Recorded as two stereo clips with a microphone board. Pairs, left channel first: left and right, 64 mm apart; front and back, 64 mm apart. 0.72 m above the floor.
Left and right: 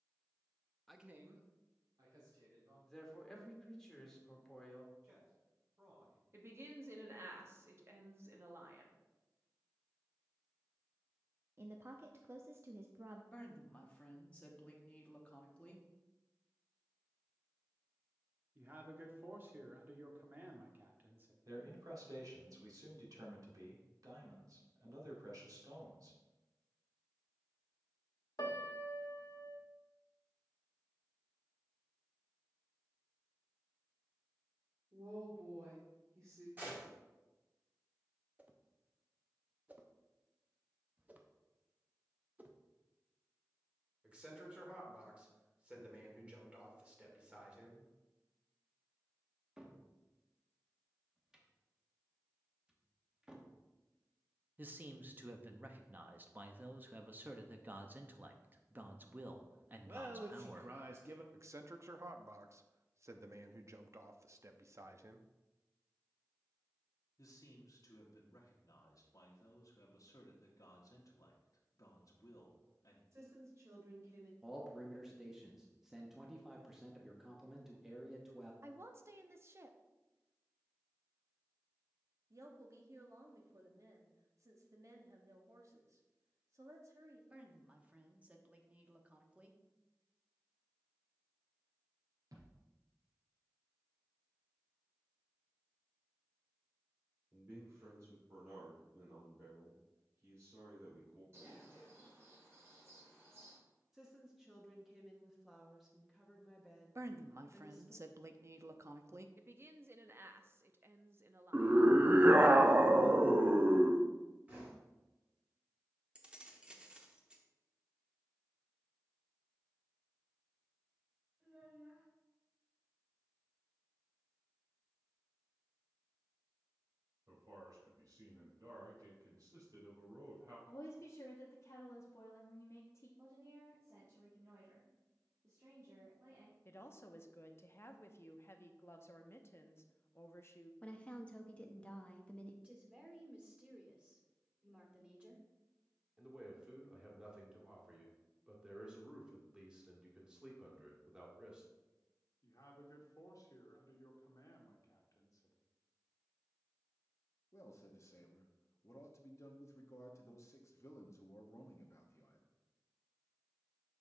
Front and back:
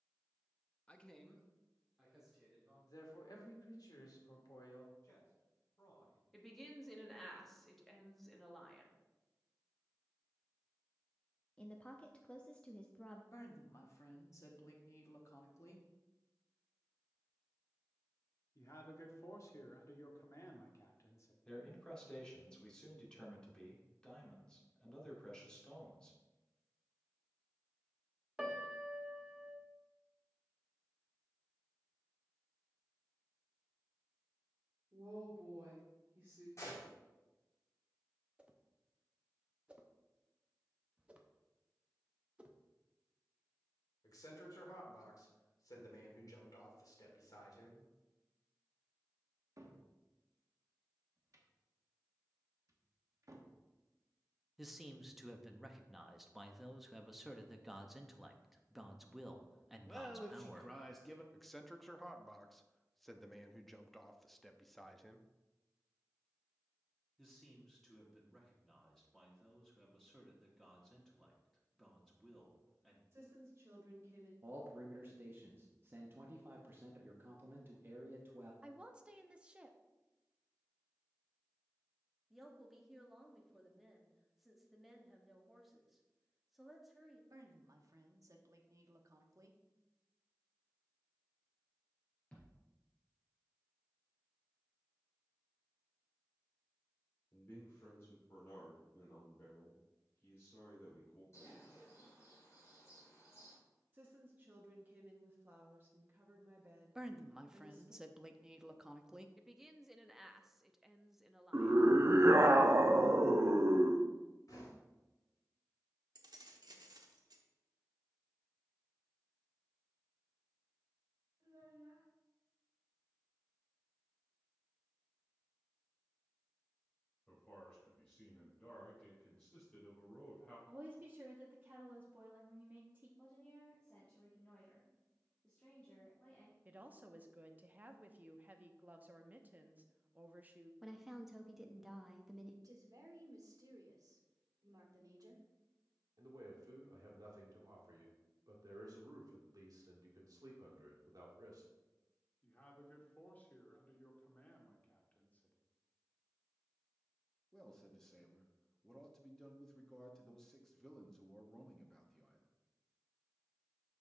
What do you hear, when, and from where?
0.9 s a man speaking: 15° left, 0.6 m; by 2.8 s 100° right, 3 m
2.9 s a man speaking: 5° left, 1.6 m
5.0 s a man speaking: 50° right, 3 m
6.3 s a woman speaking: 85° right, 1.2 m
11.6 s a woman speaking: 65° right, 0.5 m
13.3 s a woman speaking: 20° left, 1.1 m
18.6 s a man speaking: 35° right, 1.3 m
21.4 s a man speaking: 75° right, 2 m
28.4 s a piano: 105° left, 1.1 m
34.9 s a woman speaking: 125° right, 2 m
36.6 s a gunshot: 35° right, 2.5 m
38.4 s a whoosh: 125° right, 0.7 m
44.0 s a man speaking: 20° right, 2 m
49.6 s a cupboard door: 165° right, 1.0 m
54.6 s a man speaking: 95° right, 0.7 m
59.9 s a man speaking: 85° right, 0.5 m
61.3 s a man speaking: 85° right, 0.6 m
67.2 s a man speaking: 85° left, 1.2 m
73.1 s a woman speaking: 130° right, 2.5 m
74.4 s a man speaking: 170° right, 0.9 m
78.6 s a woman speaking: 110° right, 0.6 m
82.3 s a woman speaking: 90° right, 1.2 m
87.3 s a woman speaking: 155° right, 1.0 m
92.3 s a thud: 75° right, 3 m
97.3 s a man speaking: 55° right, 2.5 m
101.3 s a bird: 45° right, 3 m
103.9 s a woman speaking: 170° right, 0.9 m
107.0 s a woman speaking: 100° right, 0.6 m
109.4 s a woman speaking: 95° right, 0.6 m
111.5 s a scream: 145° right, 0.7 m
114.5 s knocking: 30° right, 2.5 m
116.2 s keys jangling: 165° right, 0.8 m
121.4 s a child speaking: 160° right, 2.5 m
127.3 s a man speaking: 75° right, 3 m
130.7 s a woman speaking: 115° left, 1.0 m
133.2 s a woman speaking: 70° right, 1.6 m
136.7 s a woman speaking: 120° left, 0.7 m
140.8 s a woman speaking: 95° left, 0.7 m
142.6 s a woman speaking: 160° right, 1.9 m
146.2 s a man speaking: 165° right, 1.8 m
152.4 s a man speaking: 65° left, 1.4 m
157.5 s a man speaking: 80° left, 0.8 m